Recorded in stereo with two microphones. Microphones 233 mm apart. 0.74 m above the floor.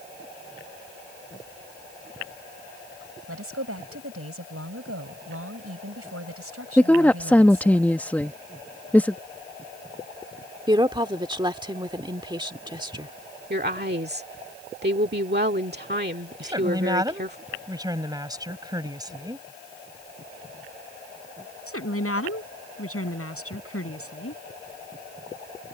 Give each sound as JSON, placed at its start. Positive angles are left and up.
{"t": 3.3, "sound": "a woman speaking", "side_deg": -80}
{"t": 6.8, "sound": "a woman speaking", "side_deg": 5}
{"t": 10.7, "sound": "a woman speaking", "side_deg": -20}
{"t": 13.5, "sound": "a woman speaking", "side_deg": -45}
{"t": 16.4, "sound": "a woman speaking", "side_deg": -15}
{"t": 21.7, "sound": "a woman speaking", "side_deg": 70}